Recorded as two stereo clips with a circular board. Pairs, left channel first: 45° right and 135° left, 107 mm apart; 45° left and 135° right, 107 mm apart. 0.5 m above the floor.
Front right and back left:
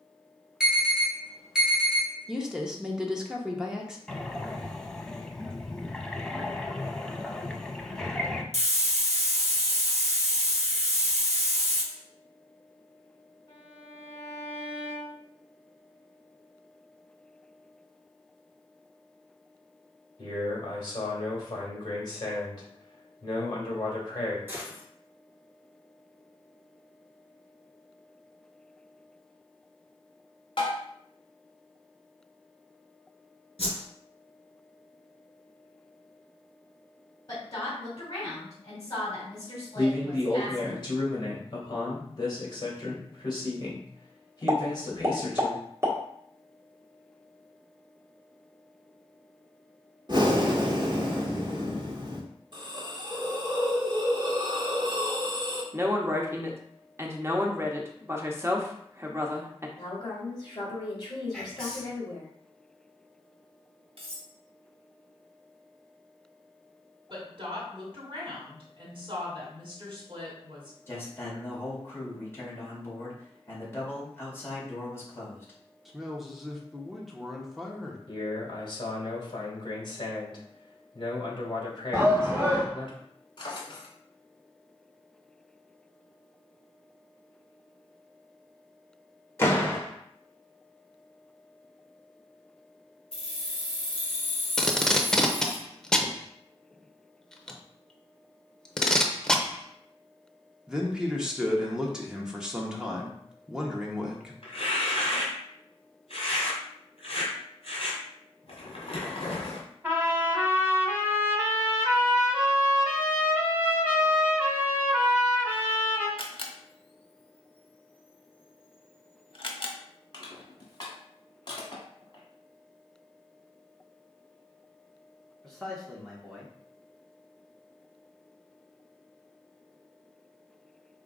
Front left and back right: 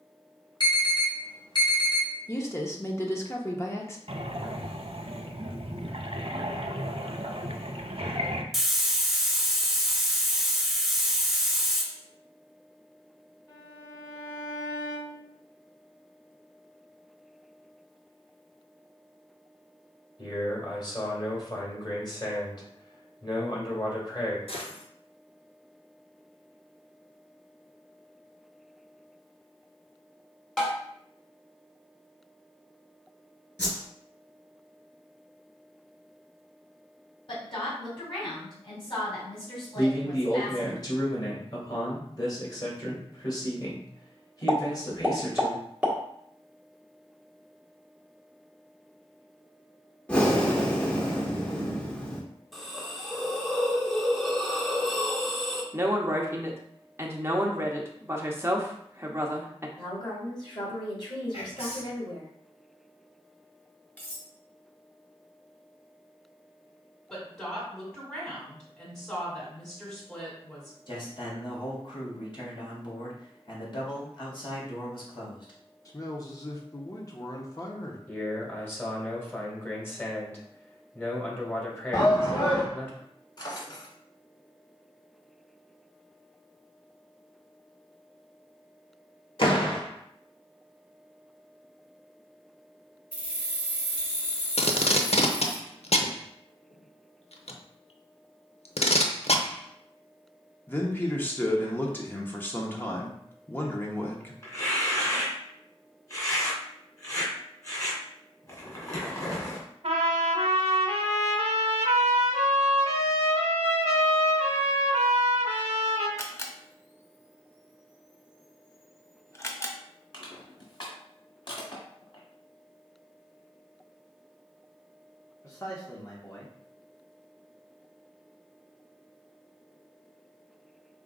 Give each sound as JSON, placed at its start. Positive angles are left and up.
{"t": 0.6, "sound": "an alarm", "azimuth_deg": 45, "distance_m": 2.5}
{"t": 2.3, "sound": "a woman speaking", "azimuth_deg": 60, "distance_m": 0.8}
{"t": 4.1, "sound": "breathing", "azimuth_deg": -130, "distance_m": 0.6}
{"t": 8.5, "sound": "a hiss", "azimuth_deg": 140, "distance_m": 0.8}
{"t": 13.5, "sound": "a violin", "azimuth_deg": -10, "distance_m": 1.7}
{"t": 20.2, "sound": "a man speaking", "azimuth_deg": 0, "distance_m": 2.5}
{"t": 24.5, "sound": "a gunshot", "azimuth_deg": 65, "distance_m": 1.2}
{"t": 30.6, "sound": "tapping", "azimuth_deg": -40, "distance_m": 1.4}
{"t": 33.6, "sound": "a whoosh", "azimuth_deg": -20, "distance_m": 2.0}
{"t": 37.3, "sound": "a woman speaking", "azimuth_deg": 5, "distance_m": 2.5}
{"t": 39.8, "sound": "a man speaking", "azimuth_deg": 0, "distance_m": 1.8}
{"t": 44.5, "sound": "a pop", "azimuth_deg": 160, "distance_m": 1.3}
{"t": 50.1, "sound": "breathing", "azimuth_deg": 120, "distance_m": 1.1}
{"t": 52.5, "sound": "a hiss", "azimuth_deg": 135, "distance_m": 1.0}
{"t": 55.7, "sound": "a woman speaking", "azimuth_deg": 180, "distance_m": 0.8}
{"t": 59.8, "sound": "a woman speaking", "azimuth_deg": 0, "distance_m": 2.5}
{"t": 61.3, "sound": "whispering", "azimuth_deg": 30, "distance_m": 2.5}
{"t": 64.0, "sound": "cutlery clinking", "azimuth_deg": 120, "distance_m": 1.5}
{"t": 67.1, "sound": "a woman speaking", "azimuth_deg": 130, "distance_m": 1.8}
{"t": 70.9, "sound": "a man speaking", "azimuth_deg": 20, "distance_m": 2.0}
{"t": 75.8, "sound": "a man speaking", "azimuth_deg": 50, "distance_m": 0.8}
{"t": 78.1, "sound": "a man speaking", "azimuth_deg": -15, "distance_m": 1.7}
{"t": 81.9, "sound": "a shout", "azimuth_deg": 80, "distance_m": 1.2}
{"t": 83.4, "sound": "a drawer", "azimuth_deg": -5, "distance_m": 1.2}
{"t": 89.4, "sound": "a door slam", "azimuth_deg": 20, "distance_m": 1.1}
{"t": 93.1, "sound": "keys jangling", "azimuth_deg": -30, "distance_m": 1.2}
{"t": 94.6, "sound": "tape being pulled", "azimuth_deg": 40, "distance_m": 0.6}
{"t": 100.7, "sound": "a man speaking", "azimuth_deg": 65, "distance_m": 0.9}
{"t": 104.4, "sound": "tearing paper", "azimuth_deg": -15, "distance_m": 1.9}
{"t": 109.8, "sound": "a trumpet", "azimuth_deg": -150, "distance_m": 0.9}
{"t": 116.2, "sound": "a camera shutter", "azimuth_deg": -15, "distance_m": 0.7}
{"t": 120.1, "sound": "crushing", "azimuth_deg": 0, "distance_m": 1.6}
{"t": 125.4, "sound": "a man speaking", "azimuth_deg": 40, "distance_m": 1.1}